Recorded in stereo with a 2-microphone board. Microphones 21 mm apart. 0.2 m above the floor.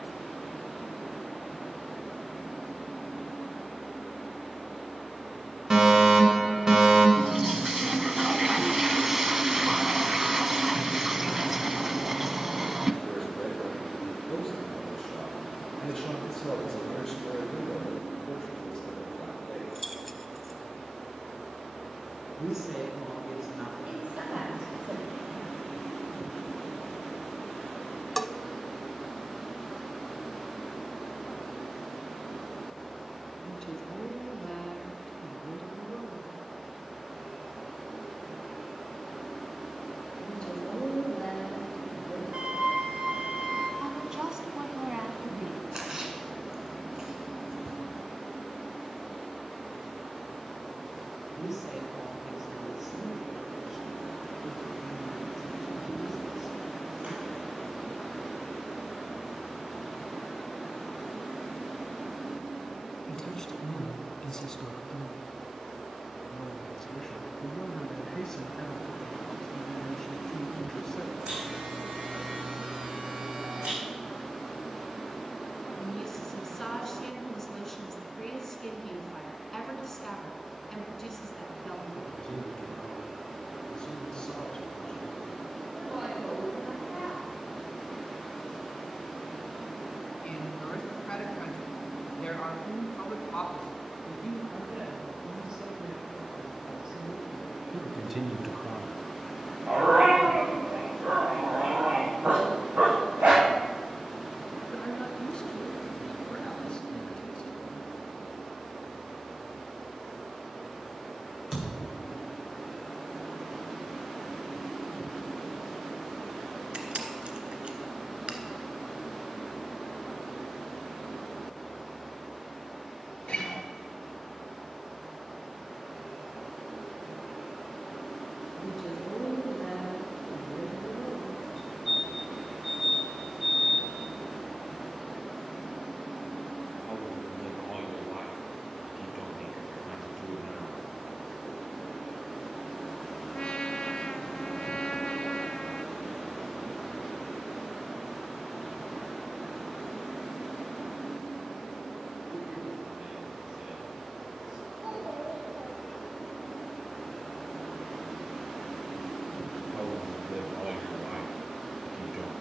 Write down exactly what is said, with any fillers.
The trunk itself is a very square window with a portrait instead of a flat face. We say it won't use nothing. It's that. Which is all that and Which is all that and I will just put her at the beach. We say all things now the same. He touched it now as he started going. Knowing his mission, the younger man hastened after the house and managed to intercept. When uses massage skin, whose lotion is the greatest skin beautifier ever discovered and produces that velvet. He continued to cry, and soon his sobs were much louder. What do I go with my cat? In your aristocratic country, there are few public offices. The youth are dead, unseparated from fascination. He continued to cry. But I'm not used to it, weeped for Alice, in a piteous tone. Which is all that and where do you go? How will you live all your life if you don't make up your mind to do it now? The man said this. How will you live all your life if you don't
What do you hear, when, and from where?
5.7 s a fire alarm: 30° right (ahead or behind), 3 m
7.2 s a toilet flushing: 20° right (ahead or behind), 0.7 m
13.0 s a man speaking: 15° left (ahead or behind), 5.5 m
19.8 s keys jangling: 5° left (ahead or behind), 0.9 m
22.4 s a woman speaking: 20° right (ahead or behind), 2 m
23.9 s a woman speaking: 75° right (ahead or behind), 6 m
28.2 s a bell: 5° left (ahead or behind), 0.6 m
33.4 s a woman speaking: 25° left (ahead or behind), 1.9 m
40.2 s a woman speaking: 40° left (ahead or behind), 4 m
42.3 s a flute: 60° right (ahead or behind), 2.5 m
43.8 s a woman speaking: 35° right (ahead or behind), 1.5 m
45.7 s a splash: 35° right (ahead or behind), 2.5 m
51.3 s a woman speaking: 15° right (ahead or behind), 4 m
57.0 s chopping: 75° right (ahead or behind), 6 m
63.1 s a man speaking: 30° left (ahead or behind), 1.6 m
66.3 s a man speaking: 20° left (ahead or behind), 1.0 m
71.3 s a buzzer: 85° right, 6 m
75.8 s a woman speaking: 15° left (ahead or behind), 2.5 m
81.9 s a man speaking: 40° left (ahead or behind), 3 m
85.7 s a woman speaking: 15° right (ahead or behind), 5.5 m
90.2 s a man speaking: 50° left (ahead or behind), 2 m
94.5 s a woman speaking: 40° right (ahead or behind), 4.5 m
97.7 s a man speaking: 10° right (ahead or behind), 1.0 m
99.7 s a dog barking: 75° right (ahead or behind), 5.5 m
104.7 s a man speaking: 40° left (ahead or behind), 2.5 m
111.5 s a thud: 25° right (ahead or behind), 7.5 m
116.7 s a camera shutter: 60° right (ahead or behind), 1.6 m
123.3 s a guitar: 55° left (ahead or behind), 2.5 m
128.6 s a woman speaking: 5° left (ahead or behind), 3 m
131.6 s a fire alarm: 5° right (ahead or behind), 4.5 m
136.8 s a man speaking: 5° right (ahead or behind), 3.5 m
143.3 s a trumpet: 55° left (ahead or behind), 0.7 m
152.2 s a man speaking: 45° right (ahead or behind), 5.5 m
154.8 s a child speaking: 75° right (ahead or behind), 3.5 m
159.7 s a man speaking: 40° right (ahead or behind), 2.5 m